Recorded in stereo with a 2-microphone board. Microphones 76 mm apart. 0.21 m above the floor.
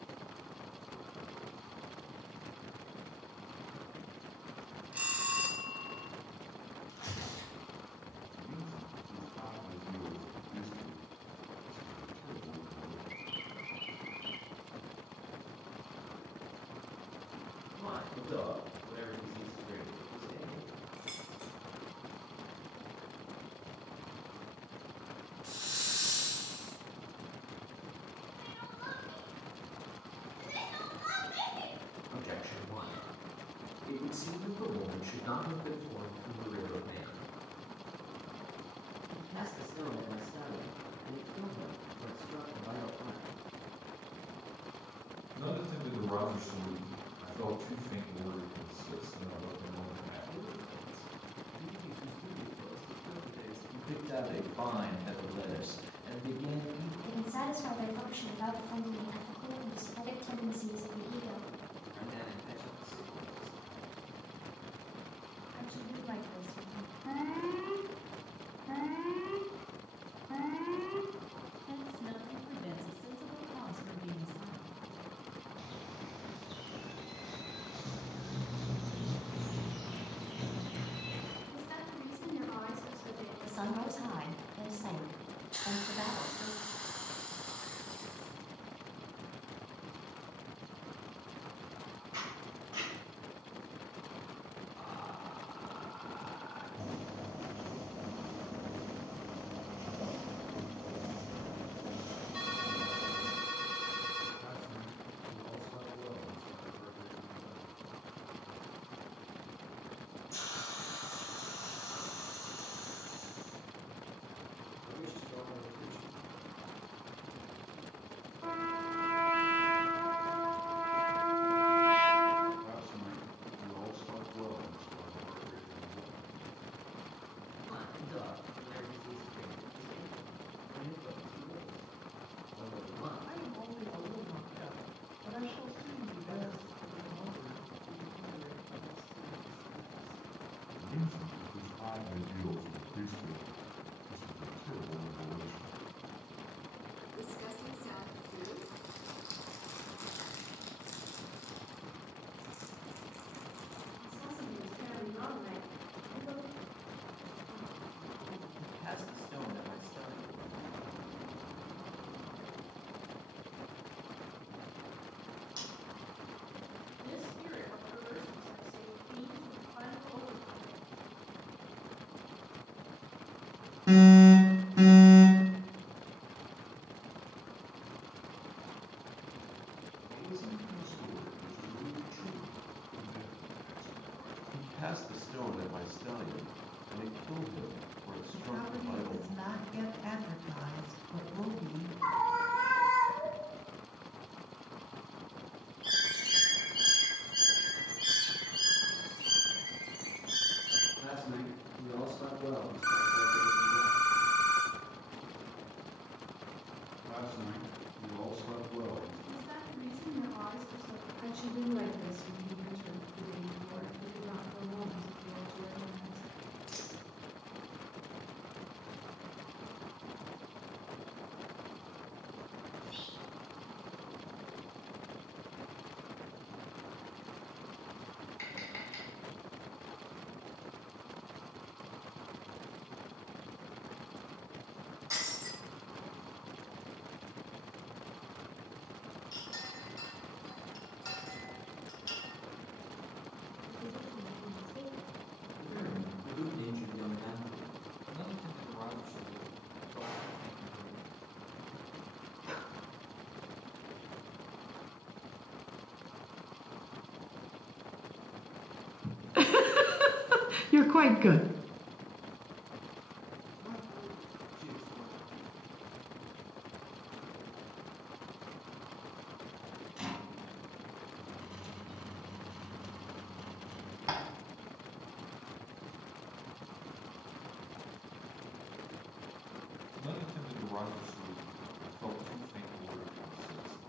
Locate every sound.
4.9 s a bell: 20° right (ahead or behind), 0.6 m
6.9 s tearing paper: 50° left (ahead or behind), 2.0 m
8.4 s a man speaking: 15° left (ahead or behind), 1.6 m
13.1 s a bird: 25° left (ahead or behind), 1.0 m
17.8 s a man speaking: 10° right (ahead or behind), 2 m
21.0 s keys jangling: 20° right (ahead or behind), 1.3 m
25.4 s a hiss: 50° right (ahead or behind), 2.5 m
28.4 s crying: 30° left (ahead or behind), 2.5 m
32.1 s a man speaking: 45° left (ahead or behind), 2 m
39.1 s a man speaking: 65° right (ahead or behind), 3 m
45.4 s a man speaking: 50° right (ahead or behind), 3 m
50.3 s a man speaking: 40° right (ahead or behind), 2.0 m
53.7 s a man speaking: 20° right (ahead or behind), 1.3 m
57.0 s a woman speaking: 30° left (ahead or behind), 1.2 m
61.9 s a man speaking: 15° left (ahead or behind), 1.6 m
65.5 s a woman speaking: 20° left (ahead or behind), 1.1 m
67.0 s an alarm: 5° right (ahead or behind), 1.2 m
71.7 s a woman speaking: 5° right (ahead or behind), 1.1 m
75.6 s a bird: centre (ahead or behind), 1.4 m
81.5 s a woman speaking: 45° left (ahead or behind), 2.5 m
83.4 s a woman speaking: 10° right (ahead or behind), 1.2 m
85.5 s a hiss: 15° left (ahead or behind), 0.7 m
92.1 s a camera shutter: 80° right, 3.5 m
94.8 s a rattle: centre (ahead or behind), 1.6 m
96.8 s boiling: 35° right (ahead or behind), 3 m
102.3 s a ringtone: 10° right (ahead or behind), 2.5 m
104.4 s a man speaking: 40° left (ahead or behind), 2.5 m
110.3 s a hiss: 40° left (ahead or behind), 1.6 m
114.8 s a man speaking: 40° left (ahead or behind), 3 m
118.4 s a trumpet: 25° right (ahead or behind), 0.9 m
122.6 s a man speaking: 15° right (ahead or behind), 1.1 m
127.6 s a man speaking: 10° left (ahead or behind), 2.5 m
133.2 s a woman speaking: 15° right (ahead or behind), 1.1 m
136.1 s a woman speaking: 40° right (ahead or behind), 3 m
140.8 s a man speaking: 30° left (ahead or behind), 1.1 m
147.2 s crumpling: 35° left (ahead or behind), 0.8 m
154.0 s a woman speaking: 25° right (ahead or behind), 3.5 m
158.6 s a man speaking: 20° right (ahead or behind), 1.1 m
160.3 s an explosion: 35° left (ahead or behind), 4 m
165.6 s scissors: 85° right, 3 m
167.0 s a woman speaking: 20° right (ahead or behind), 2 m
173.9 s an alarm: 50° right (ahead or behind), 2 m
180.1 s a man speaking: 55° left (ahead or behind), 2 m
184.5 s a man speaking: 20° right (ahead or behind), 1.0 m
188.3 s a woman speaking: 5° right (ahead or behind), 1.2 m
192.0 s a scream: 50° left (ahead or behind), 2.5 m
195.8 s a bird: 75° right (ahead or behind), 0.8 m
201.0 s a man speaking: 55° left (ahead or behind), 2.5 m
202.8 s a phone ringing: 45° left (ahead or behind), 0.8 m
207.1 s a man speaking: 10° right (ahead or behind), 1.1 m
209.3 s a woman speaking: 50° right (ahead or behind), 2.5 m
211.2 s a woman speaking: 5° right (ahead or behind), 3.5 m
216.7 s a dropped coin: 5° left (ahead or behind), 1.8 m
222.8 s whispering: 5° left (ahead or behind), 1.0 m
228.4 s tapping: 35° left (ahead or behind), 2.5 m
235.1 s breaking glass: 40° right (ahead or behind), 3 m
239.3 s a clink: 60° left (ahead or behind), 1.9 m
243.7 s a woman speaking: 5° left (ahead or behind), 2.5 m
245.6 s a man speaking: 65° left (ahead or behind), 3 m
248.1 s a man speaking: 5° left (ahead or behind), 1.2 m
250.0 s a gunshot: 20° left (ahead or behind), 4 m
252.5 s breathing: 15° right (ahead or behind), 0.7 m
259.0 s a giggle: 20° right (ahead or behind), 0.5 m
263.6 s a man speaking: 5° left (ahead or behind), 1.4 m
270.0 s a rattle: 10° right (ahead or behind), 0.6 m
274.1 s tapping: 45° right (ahead or behind), 1.0 m
280.0 s a man speaking: 15° right (ahead or behind), 1.0 m